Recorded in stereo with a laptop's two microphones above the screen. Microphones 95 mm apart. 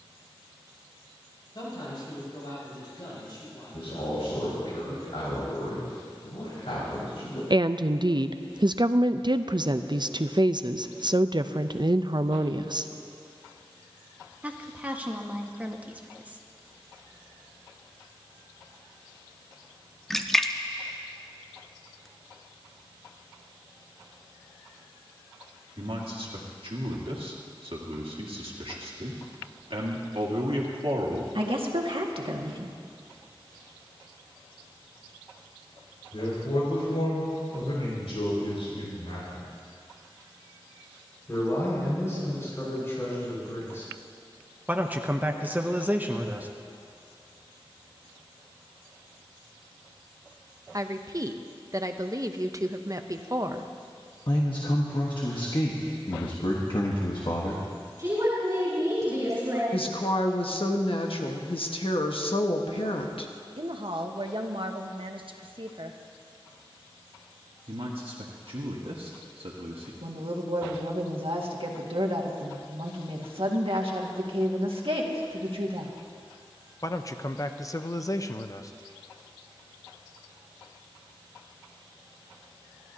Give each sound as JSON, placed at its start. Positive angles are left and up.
{"t": 1.6, "sound": "a man speaking", "side_deg": 50, "distance_m": 7.0}
{"t": 3.7, "sound": "a man speaking", "side_deg": 85, "distance_m": 5.0}
{"t": 7.5, "sound": "a woman speaking", "side_deg": -50, "distance_m": 0.5}
{"t": 14.4, "sound": "a woman speaking", "side_deg": -15, "distance_m": 1.4}
{"t": 20.1, "sound": "a splash", "side_deg": 5, "distance_m": 0.6}
{"t": 25.8, "sound": "a man speaking", "side_deg": -70, "distance_m": 2.0}
{"t": 31.4, "sound": "a woman speaking", "side_deg": -65, "distance_m": 1.8}
{"t": 36.1, "sound": "a man speaking", "side_deg": 80, "distance_m": 4.5}
{"t": 41.3, "sound": "a man speaking", "side_deg": 30, "distance_m": 5.5}
{"t": 44.7, "sound": "a man speaking", "side_deg": -20, "distance_m": 0.6}
{"t": 50.7, "sound": "a woman speaking", "side_deg": -40, "distance_m": 0.6}
{"t": 54.3, "sound": "a man speaking", "side_deg": 55, "distance_m": 1.2}
{"t": 58.0, "sound": "a woman speaking", "side_deg": -40, "distance_m": 5.5}
{"t": 59.7, "sound": "a woman speaking", "side_deg": 70, "distance_m": 1.3}
{"t": 63.6, "sound": "a woman speaking", "side_deg": -65, "distance_m": 1.1}
{"t": 67.7, "sound": "a man speaking", "side_deg": -75, "distance_m": 1.4}
{"t": 70.0, "sound": "a woman speaking", "side_deg": -75, "distance_m": 1.7}
{"t": 76.8, "sound": "a man speaking", "side_deg": 35, "distance_m": 0.8}